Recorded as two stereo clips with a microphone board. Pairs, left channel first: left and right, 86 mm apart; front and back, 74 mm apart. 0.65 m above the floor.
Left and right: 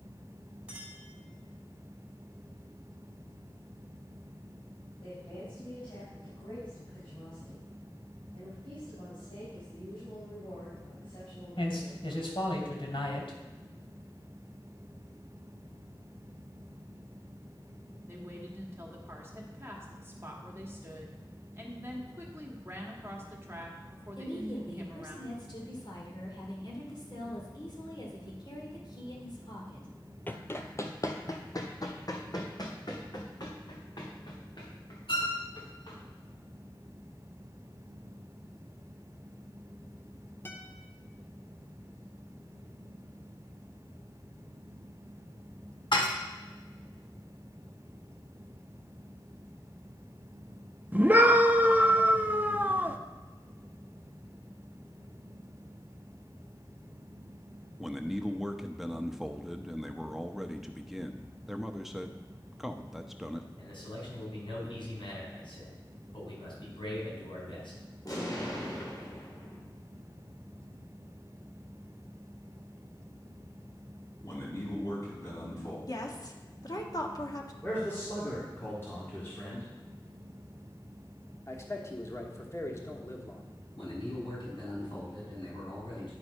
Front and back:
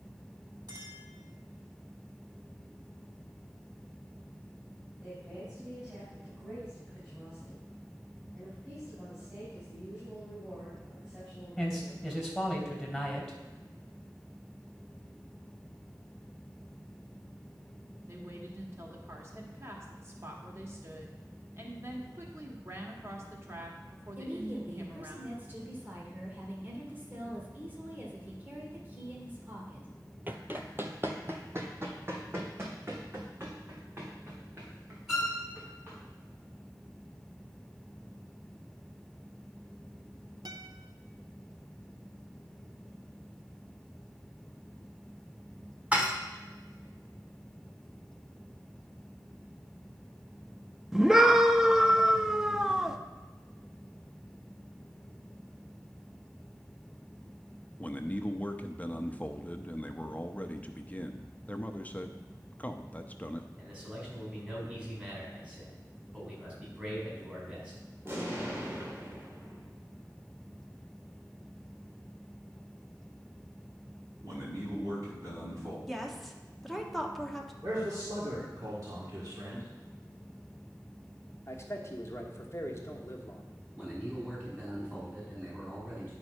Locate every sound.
0.7 s a clink: 165° right, 2.5 m
5.0 s a woman speaking: 105° left, 4.5 m
11.6 s a man speaking: 95° left, 3 m
18.1 s a woman speaking: 140° right, 1.5 m
24.2 s a woman speaking: 115° left, 2 m
30.3 s running footsteps: 140° left, 0.7 m; by 36.0 s 125° left, 4 m
35.1 s a violin: 95° left, 2.5 m
40.5 s a guitar: 155° left, 0.8 m
45.9 s dishes clattering: 110° left, 1.1 m
50.9 s a scream: 105° right, 0.5 m
57.8 s a man speaking: 10° right, 0.6 m
63.6 s a man speaking: 105° left, 4 m
68.0 s an explosion: 130° left, 2.5 m
74.2 s a man speaking: 140° left, 4.5 m
75.9 s a woman speaking: 85° left, 1.1 m
77.6 s a man speaking: 150° left, 1.8 m
81.5 s a man speaking: 40° left, 1.2 m
83.8 s a man speaking: 115° left, 4.5 m